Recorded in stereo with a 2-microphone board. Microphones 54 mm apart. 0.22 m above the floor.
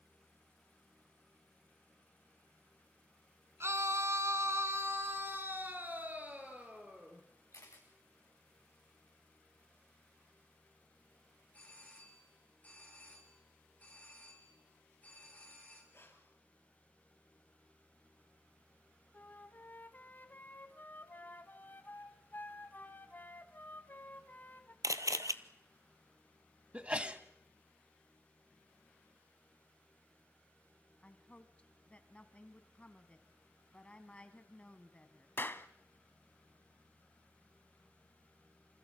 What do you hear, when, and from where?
3.6 s a scream: 50° right (ahead or behind), 2.5 m; by 7.2 s 25° right (ahead or behind), 5.5 m
7.5 s a camera shutter: 65° left (ahead or behind), 6.5 m
11.5 s a doorbell: 30° left (ahead or behind), 4.5 m
15.9 s breathing: 45° left (ahead or behind), 3 m
19.1 s a flute: 35° left (ahead or behind), 1.3 m
24.8 s a camera shutter: 85° right, 1.0 m
26.7 s a sneeze: 20° right (ahead or behind), 1.4 m
31.0 s a woman speaking: 20° left (ahead or behind), 1.6 m
35.4 s a clap: 40° left (ahead or behind), 1.0 m